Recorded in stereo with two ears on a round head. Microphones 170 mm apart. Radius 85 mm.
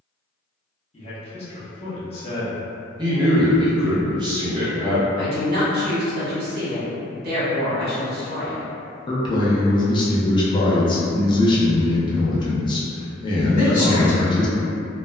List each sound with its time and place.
0.9 s a man speaking: 30° left (ahead or behind), 0.8 m
3.0 s a man speaking: 25° right (ahead or behind), 0.7 m
5.2 s a woman speaking: 55° right (ahead or behind), 1.0 m
9.1 s a man speaking: 25° left (ahead or behind), 0.5 m
13.5 s a man speaking: 40° left (ahead or behind), 1.5 m